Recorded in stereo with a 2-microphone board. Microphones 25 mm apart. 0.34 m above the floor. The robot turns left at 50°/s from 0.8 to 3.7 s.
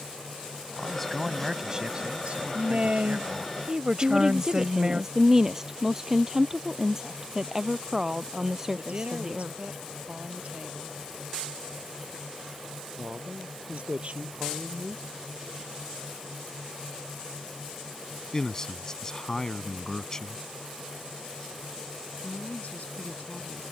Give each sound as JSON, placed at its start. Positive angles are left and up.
{"t": 0.7, "sound": "a man speaking", "azimuth_deg": 15}
{"t": 2.5, "sound": "a woman speaking", "azimuth_deg": -85}
{"t": 4.0, "sound": "a woman speaking", "side_deg": -20}
{"t": 8.8, "sound": "a woman speaking", "side_deg": -55}
{"t": 13.0, "sound": "a man speaking", "side_deg": -50}
{"t": 18.3, "sound": "a man speaking", "side_deg": 25}
{"t": 22.2, "sound": "a woman speaking", "side_deg": 75}